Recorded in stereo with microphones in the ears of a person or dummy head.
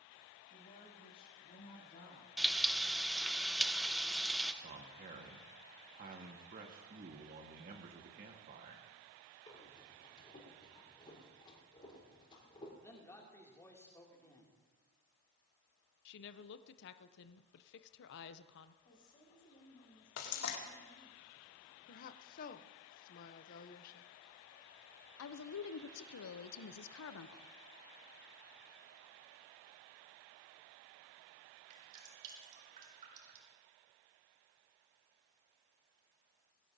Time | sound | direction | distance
0.5 | a woman speaking | 30° left (ahead or behind) | 8 m
2.4 | frying | centre (ahead or behind) | 0.9 m
4.6 | a man speaking | 40° right (ahead or behind) | 1.3 m
9.5 | breathing | 30° left (ahead or behind) | 3.5 m
12.8 | a man speaking | 15° left (ahead or behind) | 2.5 m
16.1 | a woman speaking | 60° left (ahead or behind) | 0.5 m
18.8 | a woman speaking | 25° left (ahead or behind) | 6.5 m
20.2 | frying | 80° left | 2.5 m
21.9 | a woman speaking | 45° left (ahead or behind) | 0.7 m
25.2 | a woman speaking | 80° left | 0.6 m
31.7 | dripping | 50° right (ahead or behind) | 4 m